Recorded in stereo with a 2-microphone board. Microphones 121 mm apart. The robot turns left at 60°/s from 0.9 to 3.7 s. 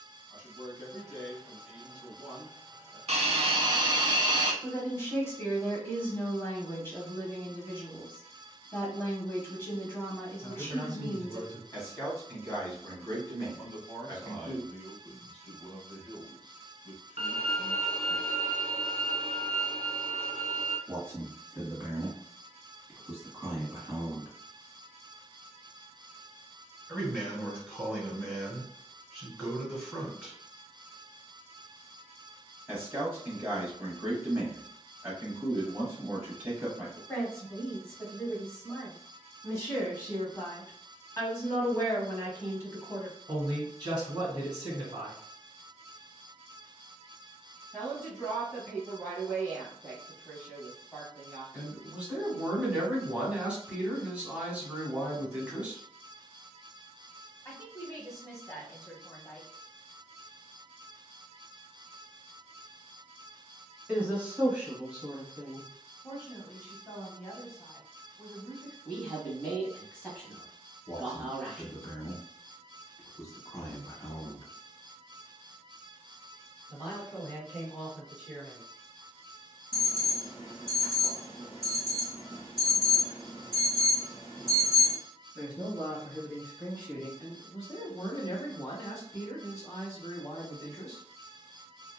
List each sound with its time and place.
0.3 s a man speaking: 145° left, 1.7 m; by 3.0 s 20° left, 1.7 m
3.1 s a hiss: 95° right, 0.6 m; by 4.5 s 135° right, 0.6 m
4.6 s a woman speaking: 20° left (ahead or behind), 1.0 m
10.4 s a man speaking: 35° right (ahead or behind), 1.4 m
11.7 s a man speaking: 30° left (ahead or behind), 1.7 m
13.6 s a man speaking: 15° left (ahead or behind), 1.0 m
17.2 s a violin: 55° right (ahead or behind), 0.7 m
20.9 s a man speaking: 20° right (ahead or behind), 1.7 m
26.9 s a man speaking: 5° right (ahead or behind), 1.6 m
32.7 s a man speaking: 20° right (ahead or behind), 1.0 m
37.1 s a woman speaking: 10° left (ahead or behind), 1.2 m
39.4 s a woman speaking: 25° left (ahead or behind), 1.1 m
43.3 s a man speaking: 35° right (ahead or behind), 1.9 m
47.7 s a woman speaking: 10° left (ahead or behind), 1.1 m
51.5 s a man speaking: 10° right (ahead or behind), 1.2 m
57.5 s a woman speaking: 25° left (ahead or behind), 1.3 m
63.9 s a woman speaking: 10° right (ahead or behind), 1.1 m
66.0 s a woman speaking: 20° left (ahead or behind), 1.1 m
68.8 s a man speaking: 10° left (ahead or behind), 1.3 m
70.9 s a man speaking: 25° left (ahead or behind), 1.0 m
76.7 s a man speaking: 20° left (ahead or behind), 1.8 m
79.7 s an alarm: 30° left (ahead or behind), 1.4 m
85.3 s a man speaking: 10° right (ahead or behind), 1.4 m
87.2 s a man speaking: 25° left (ahead or behind), 1.2 m